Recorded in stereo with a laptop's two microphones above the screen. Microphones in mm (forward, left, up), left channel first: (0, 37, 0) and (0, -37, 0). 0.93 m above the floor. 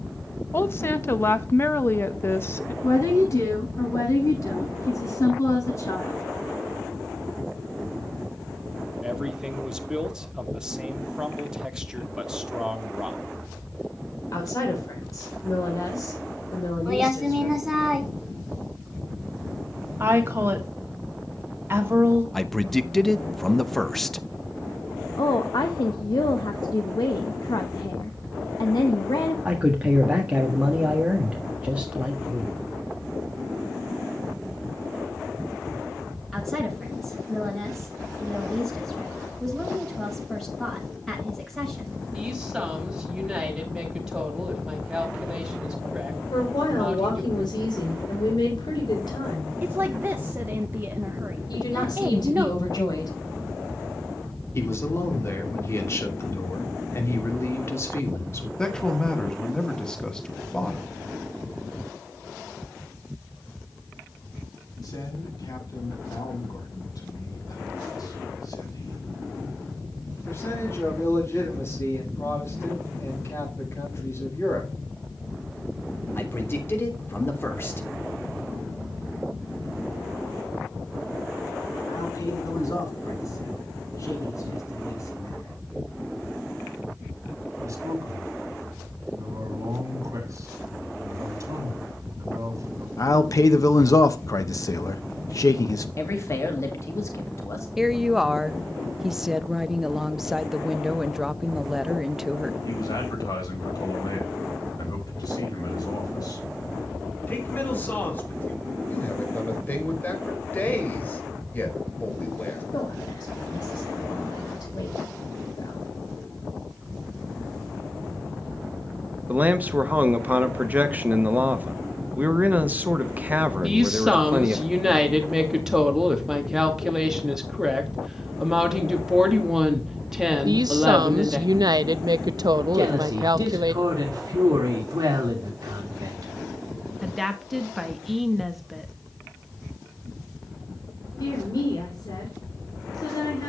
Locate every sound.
0.5 s a woman speaking: 35° left (ahead or behind), 0.8 m
2.8 s a woman speaking: 45° left (ahead or behind), 7 m
9.0 s a man speaking: 10° right (ahead or behind), 1.6 m
14.3 s a woman speaking: 50° left (ahead or behind), 4 m
16.9 s a woman speaking: 5° right (ahead or behind), 3 m
20.0 s a woman speaking: 35° right (ahead or behind), 1.4 m
22.3 s a man speaking: 5° left (ahead or behind), 0.7 m
25.1 s a woman speaking: 65° left (ahead or behind), 0.9 m
29.4 s a man speaking: 15° right (ahead or behind), 1.4 m
36.3 s a woman speaking: 5° left (ahead or behind), 5.5 m
42.1 s a woman speaking: 10° right (ahead or behind), 4.5 m
46.3 s a woman speaking: 80° left, 3 m
49.6 s a woman speaking: 30° right (ahead or behind), 0.9 m
51.5 s a woman speaking: 70° left (ahead or behind), 4.5 m
54.5 s a man speaking: 40° left (ahead or behind), 3 m
58.6 s a man speaking: 10° left (ahead or behind), 1.1 m
64.8 s a man speaking: 60° left (ahead or behind), 6 m
70.2 s a man speaking: 40° left (ahead or behind), 6.5 m
76.2 s a man speaking: 35° left (ahead or behind), 3 m
81.8 s a man speaking: 50° left (ahead or behind), 6 m
87.6 s a man speaking: 50° right (ahead or behind), 2.5 m
93.0 s a man speaking: 50° left (ahead or behind), 1.0 m
96.0 s a man speaking: 40° left (ahead or behind), 1.5 m
97.8 s a woman speaking: 5° right (ahead or behind), 0.6 m
102.6 s a man speaking: 60° left (ahead or behind), 5 m
107.3 s a man speaking: 25° left (ahead or behind), 3 m
108.9 s a man speaking: 25° left (ahead or behind), 4 m
112.7 s a woman speaking: 75° left (ahead or behind), 3 m
119.3 s a man speaking: 25° right (ahead or behind), 0.7 m
123.6 s a woman speaking: 5° right (ahead or behind), 2 m
130.4 s a woman speaking: 65° right (ahead or behind), 0.5 m
132.7 s a man speaking: 60° right (ahead or behind), 1.9 m
137.0 s a woman speaking: centre (ahead or behind), 1.2 m
141.2 s a woman speaking: 65° left (ahead or behind), 3.5 m